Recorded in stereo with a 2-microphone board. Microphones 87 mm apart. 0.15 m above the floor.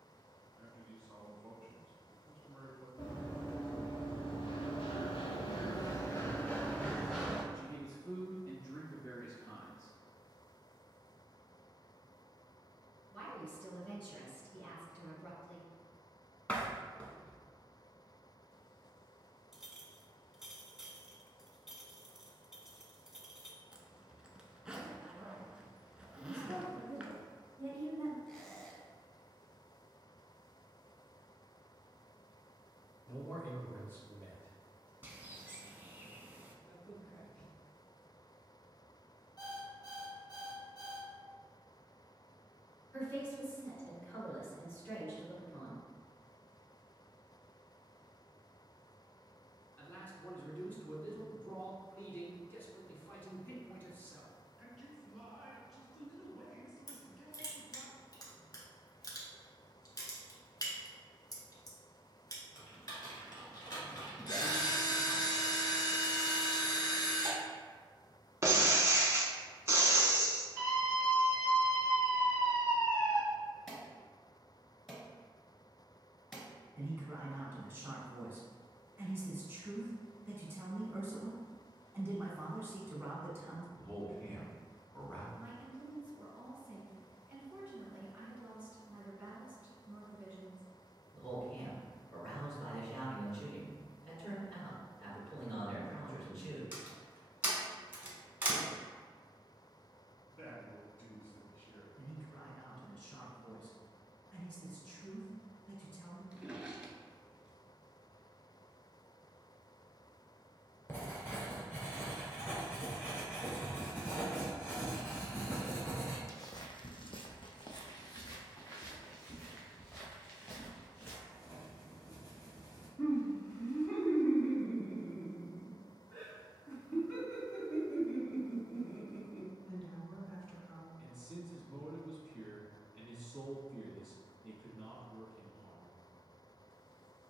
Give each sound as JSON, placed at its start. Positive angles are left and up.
{"t": 0.6, "sound": "a man speaking", "side_deg": 5, "distance_m": 1.3}
{"t": 3.0, "sound": "running footsteps", "side_deg": 55, "distance_m": 1.8}
{"t": 7.5, "sound": "a man speaking", "side_deg": 40, "distance_m": 1.9}
{"t": 13.1, "sound": "a woman speaking", "side_deg": 20, "distance_m": 1.8}
{"t": 16.5, "sound": "a door slam", "side_deg": 15, "distance_m": 0.7}
{"t": 19.5, "sound": "a clink", "side_deg": -5, "distance_m": 0.6}
{"t": 23.7, "sound": "a zipper", "side_deg": -10, "distance_m": 0.6}
{"t": 26.3, "sound": "a woman speaking", "side_deg": -25, "distance_m": 1.1}
{"t": 28.3, "sound": "a squeak", "side_deg": 5, "distance_m": 0.7}
{"t": 33.1, "sound": "a man speaking", "side_deg": 25, "distance_m": 1.5}
{"t": 35.0, "sound": "a bird", "side_deg": -20, "distance_m": 0.5}
{"t": 36.6, "sound": "a crack", "side_deg": 10, "distance_m": 0.7}
{"t": 39.4, "sound": "an alarm clock", "side_deg": 50, "distance_m": 1.7}
{"t": 42.9, "sound": "a woman speaking", "side_deg": 25, "distance_m": 1.8}
{"t": 49.8, "sound": "a man speaking", "side_deg": 25, "distance_m": 1.2}
{"t": 54.6, "sound": "a man speaking", "side_deg": 0, "distance_m": 1.5}
{"t": 56.9, "sound": "crushing", "side_deg": 50, "distance_m": 1.0}
{"t": 62.5, "sound": "typing on a keyboard", "side_deg": 45, "distance_m": 1.5}
{"t": 64.3, "sound": "a drill", "side_deg": 55, "distance_m": 0.8}
{"t": 68.4, "sound": "breaking glass", "side_deg": -30, "distance_m": 0.6}
{"t": 70.6, "sound": "a scream", "side_deg": 25, "distance_m": 1.7}
{"t": 73.7, "sound": "an alarm", "side_deg": 5, "distance_m": 1.3}
{"t": 76.8, "sound": "a man speaking", "side_deg": -25, "distance_m": 1.1}
{"t": 83.8, "sound": "a man speaking", "side_deg": 15, "distance_m": 1.0}
{"t": 85.4, "sound": "a woman speaking", "side_deg": -15, "distance_m": 1.1}
{"t": 91.1, "sound": "a man speaking", "side_deg": 30, "distance_m": 2.0}
{"t": 96.7, "sound": "a door slam", "side_deg": -20, "distance_m": 1.0}
{"t": 100.3, "sound": "a man speaking", "side_deg": 20, "distance_m": 1.6}
{"t": 102.0, "sound": "a man speaking", "side_deg": 20, "distance_m": 2.0}
{"t": 106.3, "sound": "a drawer", "side_deg": -10, "distance_m": 0.5}
{"t": 110.9, "sound": "writing", "side_deg": 30, "distance_m": 1.4}
{"t": 116.3, "sound": "footsteps", "side_deg": 40, "distance_m": 0.6}
{"t": 121.3, "sound": "writing", "side_deg": 45, "distance_m": 1.7}
{"t": 123.0, "sound": "laughter", "side_deg": 30, "distance_m": 1.9}
{"t": 129.7, "sound": "a woman speaking", "side_deg": 10, "distance_m": 1.3}
{"t": 131.0, "sound": "a man speaking", "side_deg": -5, "distance_m": 1.1}